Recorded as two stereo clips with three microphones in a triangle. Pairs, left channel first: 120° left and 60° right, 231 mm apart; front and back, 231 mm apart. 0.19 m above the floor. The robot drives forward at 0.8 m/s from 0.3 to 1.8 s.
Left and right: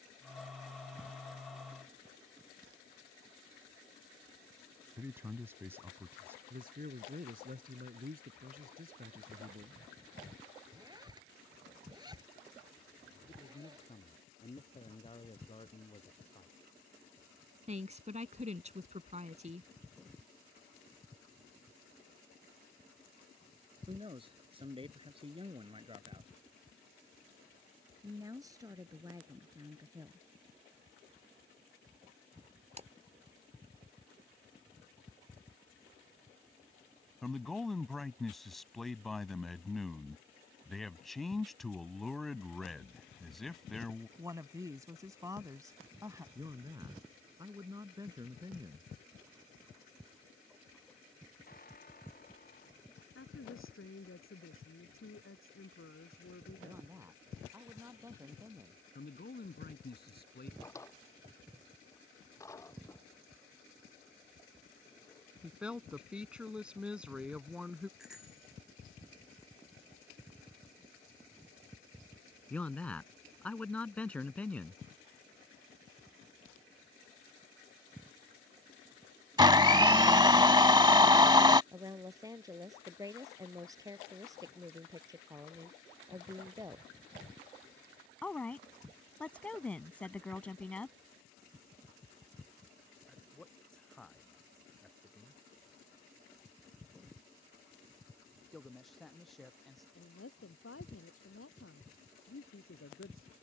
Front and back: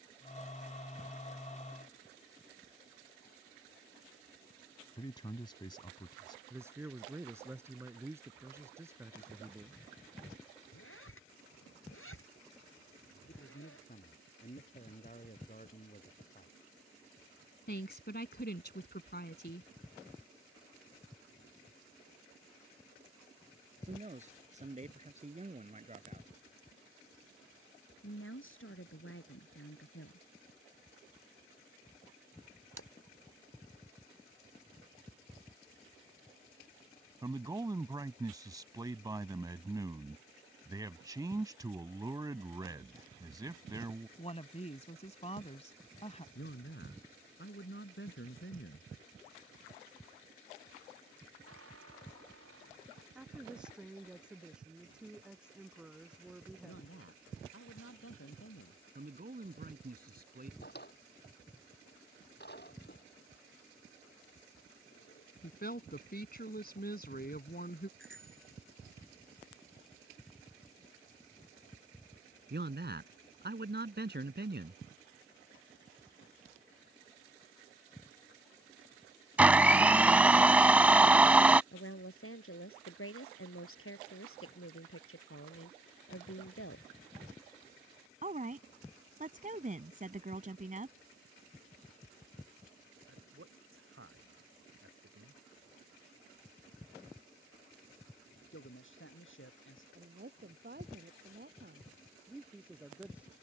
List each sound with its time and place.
5.0 s a man speaking: straight ahead
6.5 s a man speaking: 105° right
10.7 s a zipper: 10° left
13.3 s a man speaking: 55° left
17.7 s a woman speaking: 15° right
23.9 s a man speaking: 125° right
28.0 s a woman speaking: 15° left
32.8 s a splash: straight ahead
37.2 s a man speaking: 155° right
44.2 s a woman speaking: 5° right
46.4 s a man speaking: 10° left
51.5 s a squeak: 170° left
53.1 s a woman speaking: 95° left
56.6 s a man speaking: 20° left
59.0 s a man speaking: 145° left
60.6 s a drawer: 45° left
65.4 s a woman speaking: 25° left
68.0 s a bicycle bell: 150° right
72.5 s a man speaking: 155° right
79.4 s a blender: 105° right
81.7 s a woman speaking: 15° left
88.2 s a woman speaking: 160° right
93.1 s a man speaking: 155° right
98.5 s a man speaking: 30° left
100.0 s a woman speaking: 135° left
102.3 s a man speaking: 95° left